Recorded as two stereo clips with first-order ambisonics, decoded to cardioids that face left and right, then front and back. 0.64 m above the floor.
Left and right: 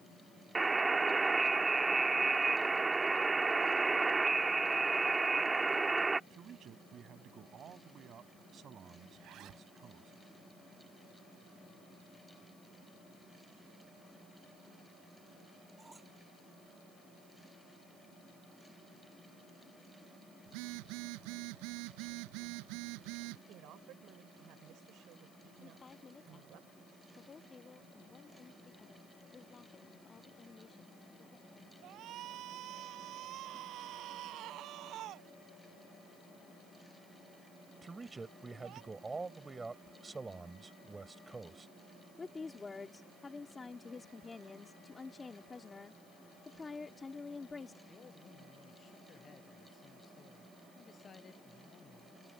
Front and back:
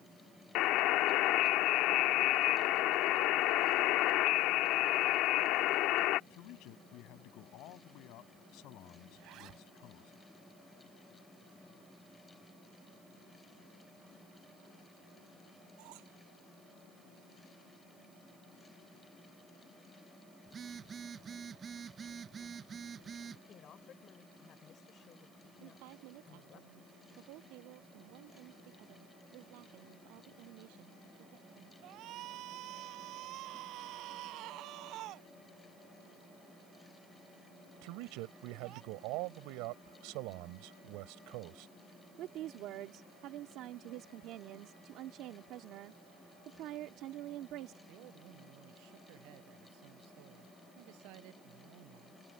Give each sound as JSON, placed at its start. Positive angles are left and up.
{"t": 0.6, "sound": "a buzzer", "azimuth_deg": -15}
{"t": 6.3, "sound": "a man speaking", "azimuth_deg": -30}
{"t": 9.1, "sound": "a zipper", "azimuth_deg": -135}
{"t": 15.8, "sound": "a squeak", "azimuth_deg": -170}
{"t": 20.5, "sound": "a phone buzzing", "azimuth_deg": -110}
{"t": 23.5, "sound": "a woman speaking", "azimuth_deg": -50}
{"t": 25.6, "sound": "a woman speaking", "azimuth_deg": 160}
{"t": 31.8, "sound": "a shout", "azimuth_deg": -135}
{"t": 37.8, "sound": "a man speaking", "azimuth_deg": -165}
{"t": 42.2, "sound": "a woman speaking", "azimuth_deg": 160}
{"t": 47.9, "sound": "a man speaking", "azimuth_deg": 160}